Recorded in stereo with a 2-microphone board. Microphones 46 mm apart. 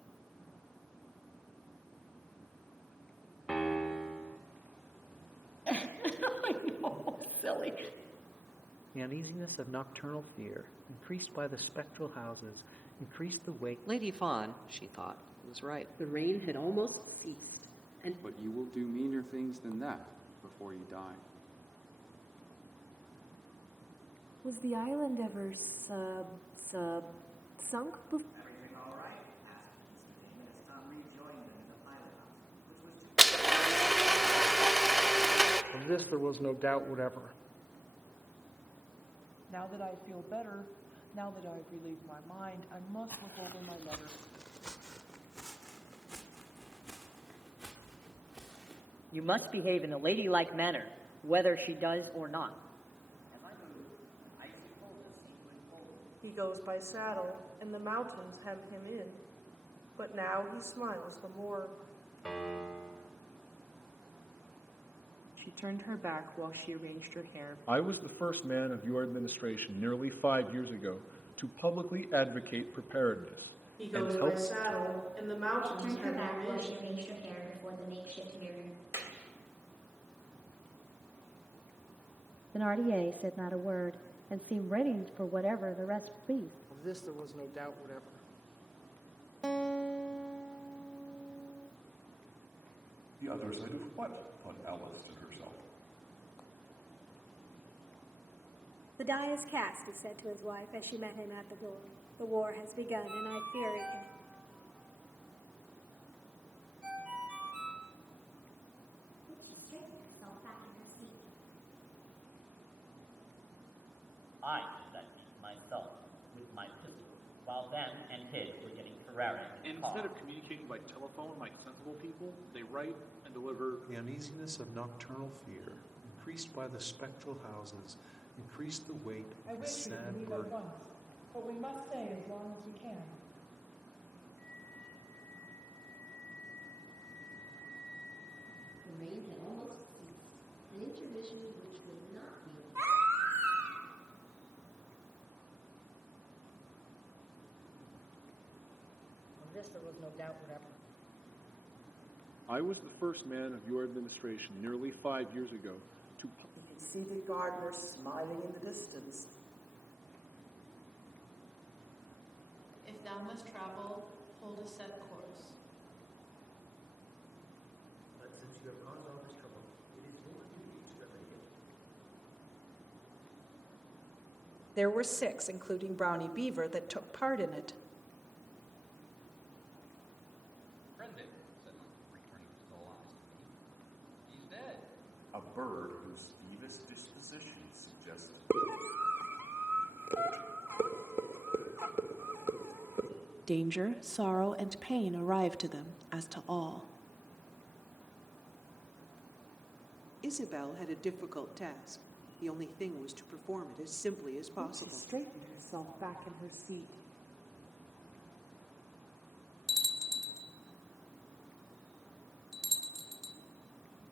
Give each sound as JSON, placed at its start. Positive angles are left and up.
{"t": 3.5, "sound": "a piano", "side_deg": 0, "distance_m": 1.5}
{"t": 5.7, "sound": "a giggle", "side_deg": 25, "distance_m": 1.9}
{"t": 8.9, "sound": "a man speaking", "side_deg": 30, "distance_m": 0.7}
{"t": 13.9, "sound": "a man speaking", "side_deg": -15, "distance_m": 0.9}
{"t": 16.0, "sound": "a woman speaking", "side_deg": 35, "distance_m": 2.0}
{"t": 18.2, "sound": "a man speaking", "side_deg": -10, "distance_m": 1.5}
{"t": 24.4, "sound": "a woman speaking", "side_deg": -45, "distance_m": 1.5}
{"t": 28.3, "sound": "a man speaking", "side_deg": -85, "distance_m": 7.5}
{"t": 33.2, "sound": "a blender", "side_deg": 0, "distance_m": 1.2}
{"t": 35.7, "sound": "a man speaking", "side_deg": 25, "distance_m": 1.0}
{"t": 39.5, "sound": "a woman speaking", "side_deg": 25, "distance_m": 1.4}
{"t": 43.1, "sound": "footsteps", "side_deg": 35, "distance_m": 1.1}
{"t": 49.1, "sound": "a woman speaking", "side_deg": -35, "distance_m": 1.2}
{"t": 53.3, "sound": "a man speaking", "side_deg": -65, "distance_m": 4.5}
{"t": 56.2, "sound": "a woman speaking", "side_deg": -75, "distance_m": 2.5}
{"t": 62.2, "sound": "a piano", "side_deg": 5, "distance_m": 3.0}
{"t": 65.4, "sound": "a woman speaking", "side_deg": -60, "distance_m": 1.6}
{"t": 67.7, "sound": "a man speaking", "side_deg": 30, "distance_m": 0.9}
{"t": 73.8, "sound": "a woman speaking", "side_deg": 0, "distance_m": 9.0}
{"t": 75.6, "sound": "a woman speaking", "side_deg": -25, "distance_m": 9.0}
{"t": 78.9, "sound": "a clap", "side_deg": -60, "distance_m": 3.5}
{"t": 82.5, "sound": "a woman speaking", "side_deg": -25, "distance_m": 0.8}
{"t": 86.7, "sound": "a man speaking", "side_deg": 5, "distance_m": 1.1}
{"t": 89.4, "sound": "a guitar", "side_deg": 15, "distance_m": 0.6}
{"t": 93.2, "sound": "a man speaking", "side_deg": -65, "distance_m": 4.0}
{"t": 99.0, "sound": "a woman speaking", "side_deg": -55, "distance_m": 1.6}
{"t": 103.1, "sound": "a ringtone", "side_deg": -20, "distance_m": 7.0}
{"t": 109.3, "sound": "a woman speaking", "side_deg": -35, "distance_m": 9.0}
{"t": 114.4, "sound": "a man speaking", "side_deg": -30, "distance_m": 4.5}
{"t": 119.6, "sound": "a man speaking", "side_deg": -25, "distance_m": 2.0}
{"t": 123.9, "sound": "a man speaking", "side_deg": -15, "distance_m": 2.0}
{"t": 129.5, "sound": "a woman speaking", "side_deg": -35, "distance_m": 3.0}
{"t": 134.4, "sound": "a flute", "side_deg": 25, "distance_m": 4.5}
{"t": 138.8, "sound": "a woman speaking", "side_deg": 20, "distance_m": 9.0}
{"t": 142.8, "sound": "a baby crying", "side_deg": -65, "distance_m": 4.0}
{"t": 149.4, "sound": "a man speaking", "side_deg": 15, "distance_m": 2.0}
{"t": 152.5, "sound": "a man speaking", "side_deg": -30, "distance_m": 0.8}
{"t": 156.6, "sound": "a woman speaking", "side_deg": -70, "distance_m": 3.5}
{"t": 162.8, "sound": "a woman speaking", "side_deg": 0, "distance_m": 6.5}
{"t": 168.2, "sound": "a man speaking", "side_deg": -45, "distance_m": 7.0}
{"t": 174.8, "sound": "a woman speaking", "side_deg": 10, "distance_m": 1.2}
{"t": 181.0, "sound": "a man speaking", "side_deg": -30, "distance_m": 3.5}
{"t": 185.3, "sound": "a man speaking", "side_deg": -70, "distance_m": 4.0}
{"t": 188.5, "sound": "a scream", "side_deg": -55, "distance_m": 2.0}
{"t": 193.5, "sound": "a woman speaking", "side_deg": -10, "distance_m": 0.9}
{"t": 200.2, "sound": "a woman speaking", "side_deg": -10, "distance_m": 1.2}
{"t": 204.6, "sound": "a woman speaking", "side_deg": -65, "distance_m": 1.5}
{"t": 209.7, "sound": "a bell", "side_deg": 5, "distance_m": 3.5}